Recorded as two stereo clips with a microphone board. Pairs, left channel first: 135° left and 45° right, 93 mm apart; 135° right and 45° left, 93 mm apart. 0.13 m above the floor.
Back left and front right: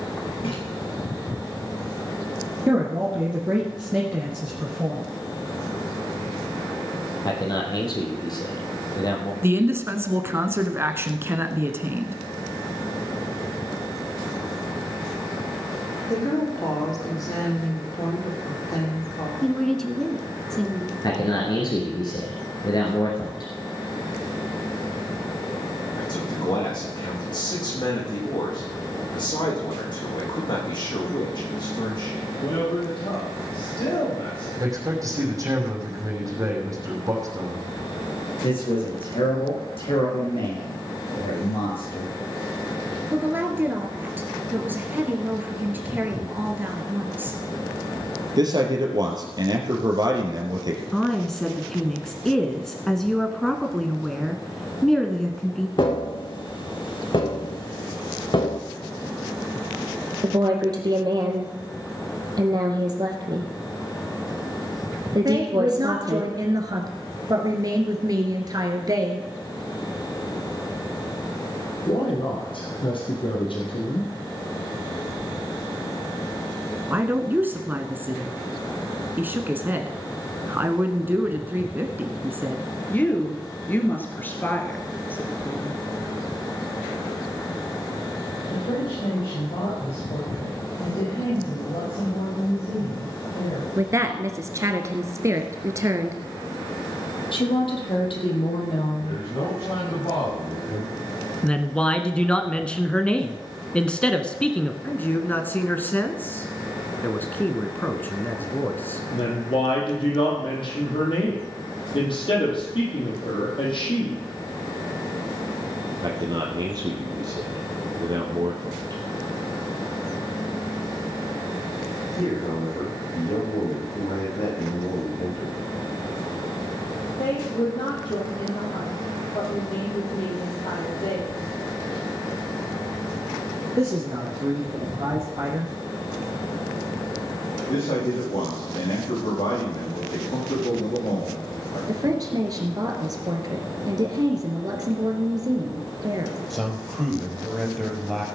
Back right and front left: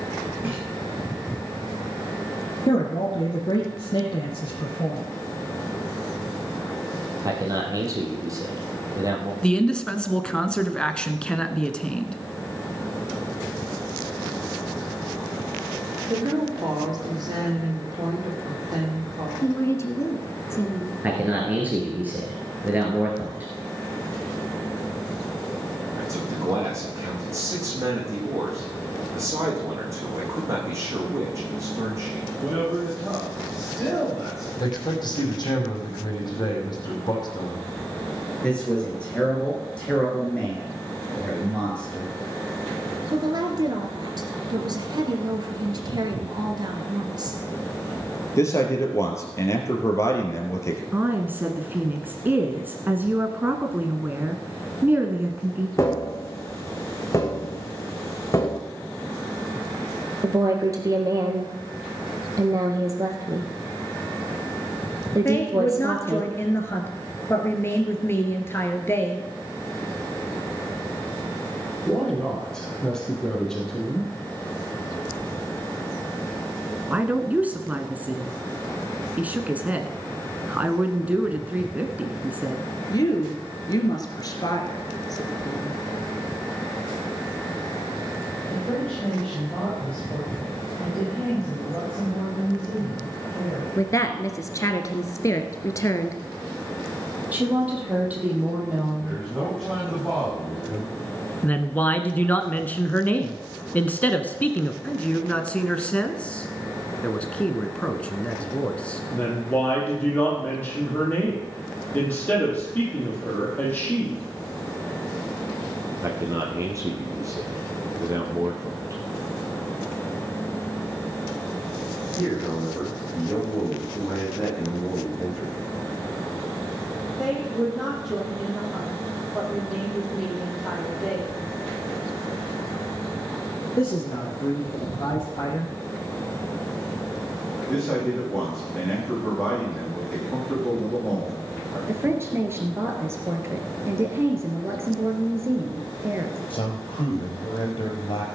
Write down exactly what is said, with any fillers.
Here at Walby, the great snake dance is performed. I cannot answer you, he said. Without more. The indispensable concert of action cannot be attained. The girl paused, examining the point of her playing card. And where did you live? In... I cannot answer you, he said, without more thought. I took the glass and counted six men at the oars. Besides one or two, I could not be sure which in the stern sheet. Went over the top. Still, I expect to see the chairman of the committee today, Mister Buckstone. This was a terrible, terrible man. A very monster. Well, the lad did all that, but it was a heavy load for him to carry them all down at once. This I did at once, and after providing them with a... Time, said the Phoenix, is, as you are probably aware, merely a convenience. The boy grew to be a man, and now he has left me. The deep voice did not join in the hunt, but remained with me the entire day. Why not, Master Go, gentlemen? Why don't you supply the city? He shook his head. I wouldn't do it at three fifty, he said. You, you must perspire, said the queen. The French nation bought this book, and depends on lots of more than two. With that, Missus Chatterton's spirit returned. She wanted her to be more known. There's no time to bother with him. Then why did you not mention her name? Instead of speaking of... And you have not seen her since? There was keen reproach in Ned's voice. Then why did you not mention her name? Instead of speaking of her as she? I cannot answer you, he said, without more thought. Here, however, the young woman whom I had met in the morning entered. They would not join in the hunt, but remained with me the entire day. This is not a breed of a prize fighter. This I did at once, and after providing them with a comfortable little home. The French nation bought this portrait, and it hangs in the Luxembourg Museum, Paris. Some crude and threadbare black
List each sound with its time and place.
0.4 s a splash: 115° left, 5 m
2.7 s a man speaking: 115° right, 2.5 m
7.2 s a man speaking: 95° left, 3.5 m
9.4 s a man speaking: 65° right, 1.1 m
16.1 s a woman speaking: 85° left, 5.5 m
19.4 s a woman speaking: 145° right, 1.5 m
21.0 s a man speaking: 110° left, 2.5 m
26.0 s a man speaking: 100° left, 6 m
32.4 s a man speaking: 130° left, 6.5 m
34.6 s a man speaking: 95° right, 4.5 m
38.4 s a man speaking: 145° left, 8 m
43.1 s a woman speaking: 20° left, 2.5 m
48.4 s a man speaking: 80° right, 2.5 m
50.9 s a woman speaking: 55° left, 1.2 m
55.8 s tapping: 170° left, 1.7 m
60.2 s a woman speaking: 5° right, 3.5 m
65.2 s a woman speaking: 80° right, 2.5 m
71.9 s a man speaking: 140° left, 3 m
76.9 s a woman speaking: 5° right, 1.1 m
82.9 s a woman speaking: 160° right, 2 m
88.5 s a woman speaking: 145° left, 8 m
93.8 s a woman speaking: 90° right, 1.5 m
97.3 s a woman speaking: 115° left, 4 m
99.0 s a man speaking: 140° left, 9 m
101.4 s a woman speaking: 170° right, 1.1 m
104.8 s a man speaking: 165° left, 1.4 m
109.1 s a woman speaking: 155° left, 5 m
116.0 s a man speaking: 5° right, 2.5 m
122.2 s a man speaking: 135° left, 7.5 m
127.2 s a woman speaking: 135° left, 5.5 m
133.8 s a man speaking: 95° right, 2 m
137.7 s a man speaking: 135° left, 8.5 m
141.9 s a woman speaking: 10° right, 2.5 m
146.5 s a man speaking: 135° right, 3.5 m